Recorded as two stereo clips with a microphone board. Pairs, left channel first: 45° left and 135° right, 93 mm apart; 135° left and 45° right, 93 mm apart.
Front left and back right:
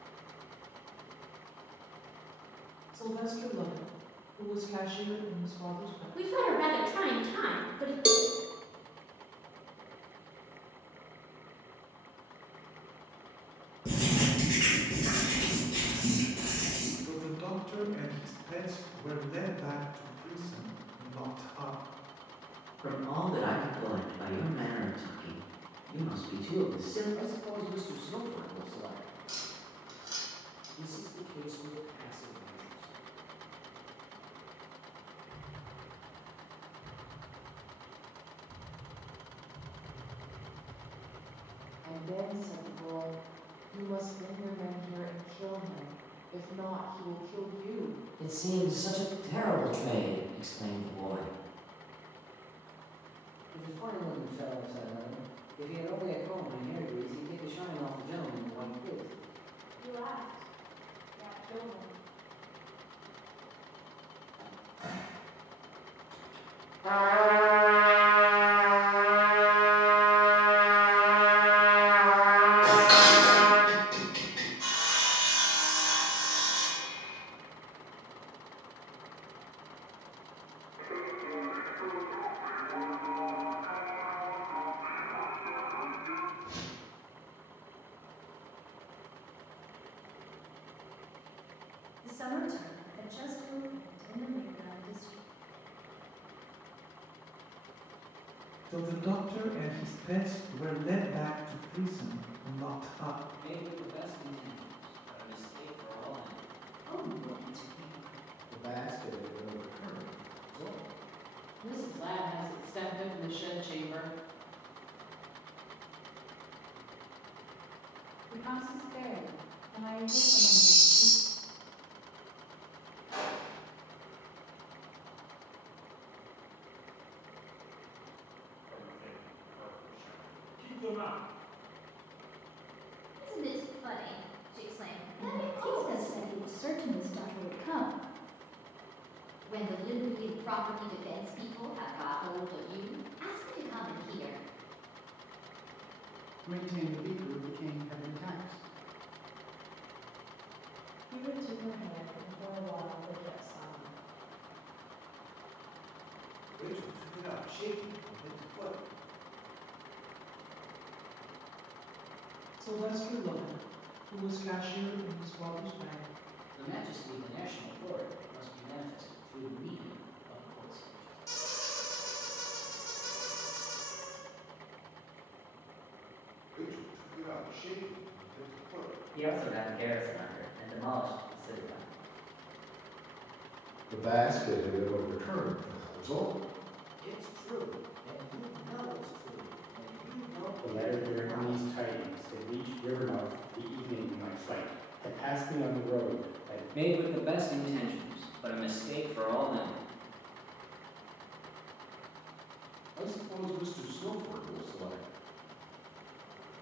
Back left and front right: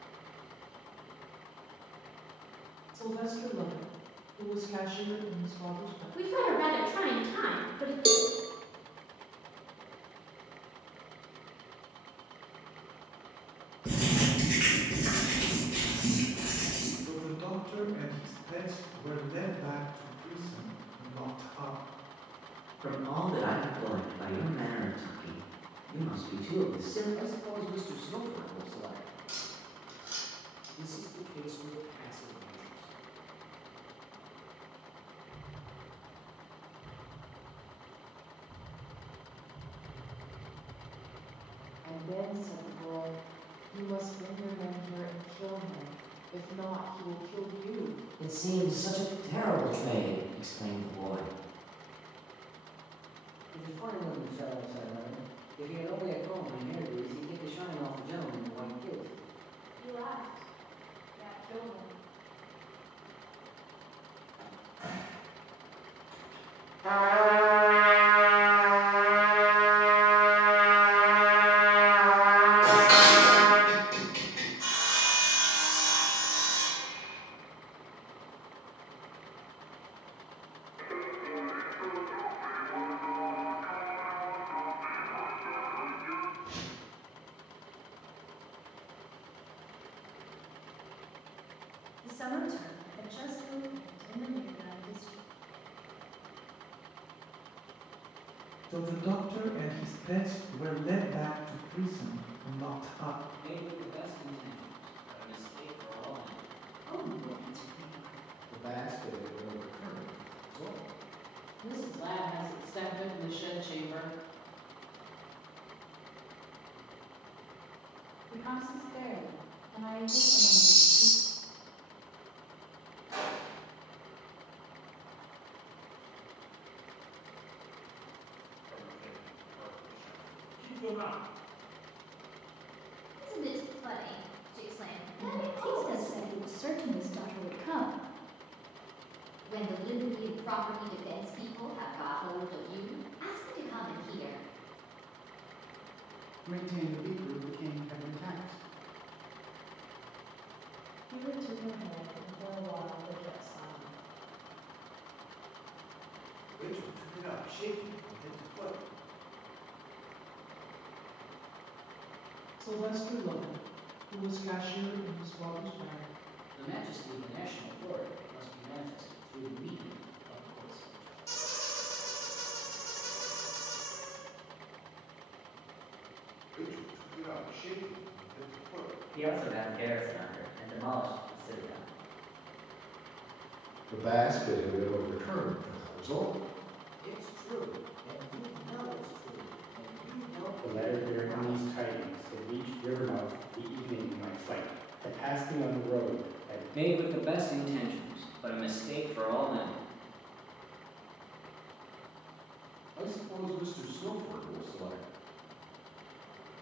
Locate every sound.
2.9 s a woman speaking: 95° left, 1.7 m
6.2 s a woman speaking: 165° left, 0.7 m
8.1 s a cowbell: 55° right, 0.5 m
13.8 s writing: 30° left, 1.5 m
17.0 s a man speaking: 45° right, 1.0 m
22.8 s a man speaking: 80° left, 1.4 m
27.1 s a man speaking: 65° left, 1.3 m
29.3 s tapping: 110° right, 0.8 m
30.8 s a man speaking: 45° left, 0.9 m
35.3 s an explosion: 55° left, 1.7 m
41.8 s a woman speaking: straight behind, 0.8 m
48.2 s a man speaking: 95° left, 1.6 m
53.5 s a man speaking: 60° left, 1.1 m
59.8 s a woman speaking: 30° left, 0.9 m
64.4 s a cupboard door: 105° right, 0.6 m
66.8 s a trumpet: 45° left, 0.8 m
72.6 s dishes clattering: 80° left, 1.8 m
74.6 s sawing: 85° left, 1.7 m
80.8 s singing: 135° right, 0.5 m
86.4 s a whoosh: 145° right, 1.2 m
92.0 s a woman speaking: 155° right, 0.9 m
98.7 s a man speaking: 120° left, 1.9 m
103.4 s a man speaking: 5° left, 0.9 m
106.9 s a woman speaking: 90° left, 1.5 m
108.5 s a man speaking: 65° left, 0.6 m
111.6 s a woman speaking: 115° left, 1.0 m
118.3 s a woman speaking: 95° left, 1.9 m
120.1 s a rattle: 120° left, 0.6 m
123.1 s a gunshot: 5° left, 0.8 m
128.7 s a man speaking: 75° left, 1.9 m
133.2 s a woman speaking: 105° left, 0.6 m
135.2 s a woman speaking: 20° left, 0.6 m
139.5 s a woman speaking: 165° left, 0.9 m
146.5 s a man speaking: 90° right, 0.6 m
151.1 s a woman speaking: 115° right, 1.1 m
156.6 s a man speaking: 40° left, 1.9 m
162.6 s a woman speaking: 30° right, 1.8 m
166.6 s a man speaking: 50° left, 0.9 m
171.3 s a squeak: 85° left, 0.9 m
176.5 s a man speaking: 160° right, 1.1 m
179.2 s a man speaking: 25° left, 1.7 m
183.9 s a man speaking: 35° left, 1.1 m
187.0 s a man speaking: 140° left, 1.2 m
190.6 s a man speaking: 70° left, 1.6 m
196.7 s a man speaking: 95° right, 0.6 m
203.0 s a man speaking: 40° right, 1.1 m